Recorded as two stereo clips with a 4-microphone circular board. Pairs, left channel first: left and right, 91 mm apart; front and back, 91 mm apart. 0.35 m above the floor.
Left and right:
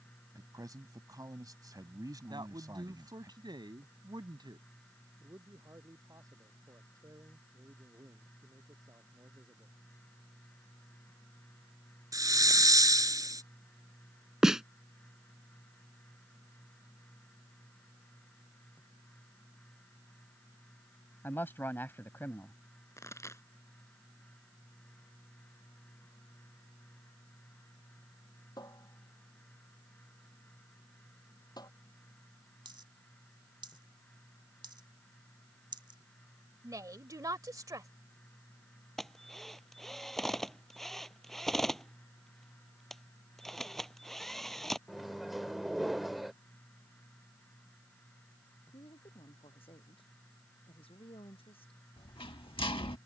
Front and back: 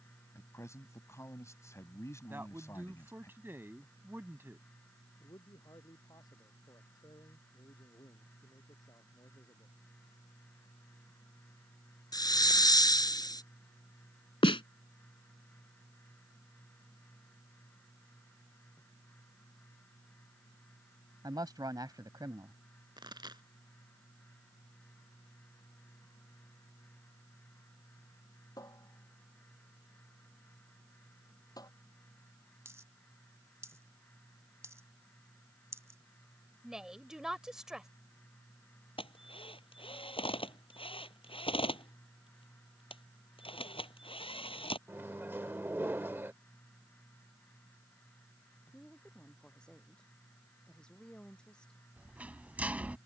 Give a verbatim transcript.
At present, the colonists had reason to side against That would do for today, wouldn't it? It would be hardly possible for a tearing, raging wind to make itself more visible. I must run after the criminal. Nay, do not distress. He was a good one for his age, but his real interest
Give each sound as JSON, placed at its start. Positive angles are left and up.
{"t": 0.3, "sound": "a man speaking", "azimuth_deg": -50}
{"t": 2.3, "sound": "a man speaking", "azimuth_deg": -115}
{"t": 5.2, "sound": "a man speaking", "azimuth_deg": -40}
{"t": 12.1, "sound": "a hiss", "azimuth_deg": -40}
{"t": 14.4, "sound": "a snare drum", "azimuth_deg": -5}
{"t": 21.2, "sound": "a man speaking", "azimuth_deg": 150}
{"t": 23.0, "sound": "a pop", "azimuth_deg": 145}
{"t": 28.6, "sound": "a cupboard door", "azimuth_deg": 45}
{"t": 32.6, "sound": "a dropped coin", "azimuth_deg": -120}
{"t": 36.6, "sound": "a woman speaking", "azimuth_deg": -100}
{"t": 39.0, "sound": "a drill", "azimuth_deg": 5}
{"t": 44.9, "sound": "a microwave", "azimuth_deg": -175}
{"t": 48.7, "sound": "a woman speaking", "azimuth_deg": 80}
{"t": 52.0, "sound": "a rattle", "azimuth_deg": 110}